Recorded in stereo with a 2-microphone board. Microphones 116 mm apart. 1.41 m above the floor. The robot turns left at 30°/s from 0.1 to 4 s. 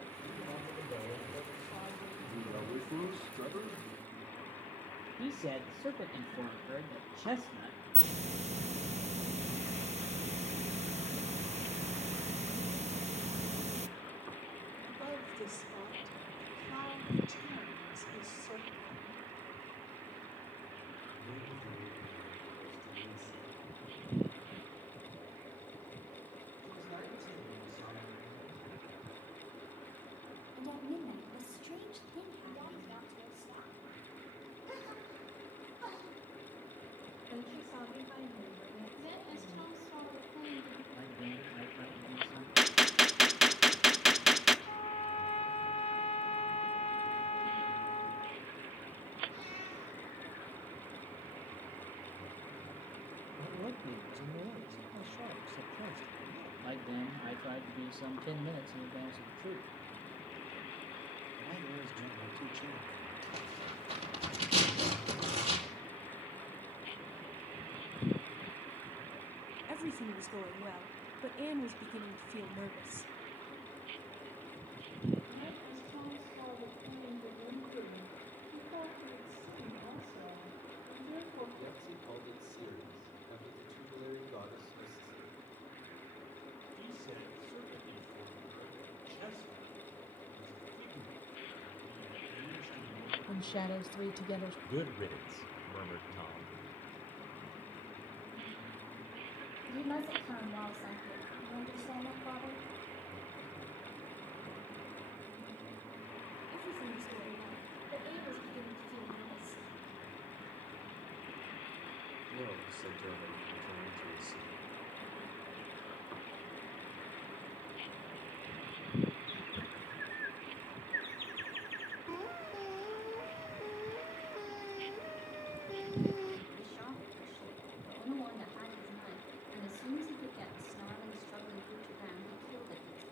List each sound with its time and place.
0.2 s a man speaking: 40° left, 6 m; by 2.8 s 35° right, 6 m
2.2 s a man speaking: 100° right, 1.1 m; by 3.9 s 150° right, 1.1 m
5.2 s a man speaking: 35° right (ahead or behind), 0.8 m
7.9 s a hiss: 70° right (ahead or behind), 0.5 m
14.8 s a woman speaking: 30° right (ahead or behind), 4 m
21.1 s a man speaking: 80° right, 8 m
26.6 s a man speaking: 70° right (ahead or behind), 9 m
30.6 s a woman speaking: 45° right (ahead or behind), 5 m
32.4 s a woman speaking: 80° right, 8.5 m
34.7 s a gasp: 20° right (ahead or behind), 5 m
37.3 s a woman speaking: 10° right (ahead or behind), 2 m
39.0 s a woman speaking: 85° right, 8 m
40.9 s a man speaking: 20° left (ahead or behind), 1.9 m
42.6 s a gunshot: centre (ahead or behind), 0.6 m
44.7 s a trumpet: 60° left (ahead or behind), 0.6 m
49.3 s a cat meowing: 65° right (ahead or behind), 8 m
53.4 s a man speaking: 60° right (ahead or behind), 0.9 m
56.6 s a man speaking: 45° right (ahead or behind), 0.8 m
61.4 s a man speaking: 45° right (ahead or behind), 2 m
63.2 s tearing paper: 55° right (ahead or behind), 2 m
69.7 s a woman speaking: 15° right (ahead or behind), 0.7 m
75.3 s a woman speaking: 85° right, 4 m
81.6 s a man speaking: 40° right (ahead or behind), 4 m
86.8 s a man speaking: 55° right (ahead or behind), 5 m
93.3 s a woman speaking: 40° left (ahead or behind), 0.6 m
94.7 s a man speaking: 30° left (ahead or behind), 0.6 m
99.7 s a woman speaking: centre (ahead or behind), 2 m
106.5 s a woman speaking: 55° right (ahead or behind), 7 m
112.3 s a man speaking: 40° right (ahead or behind), 1.6 m
119.3 s a bird: 20° left (ahead or behind), 0.7 m
122.1 s a squeak: 20° right (ahead or behind), 1.7 m
126.5 s a woman speaking: centre (ahead or behind), 3 m